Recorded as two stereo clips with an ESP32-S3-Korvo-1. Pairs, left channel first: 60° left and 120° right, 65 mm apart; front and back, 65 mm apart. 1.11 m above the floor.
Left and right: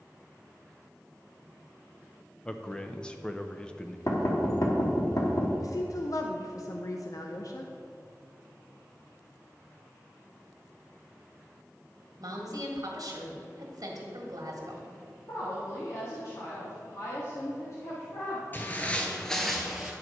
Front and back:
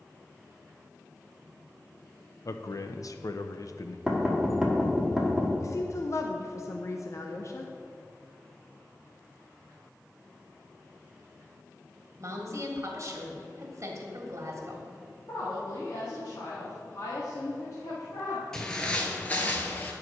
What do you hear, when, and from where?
2.5 s a man speaking: 15° right, 0.6 m
4.1 s knocking: 95° left, 1.3 m
5.6 s a woman speaking: 40° left, 0.7 m
12.2 s a woman speaking: 140° right, 1.6 m
15.3 s a woman speaking: 30° left, 1.4 m
18.5 s footsteps: 70° left, 1.2 m; by 19.9 s 40° right, 1.4 m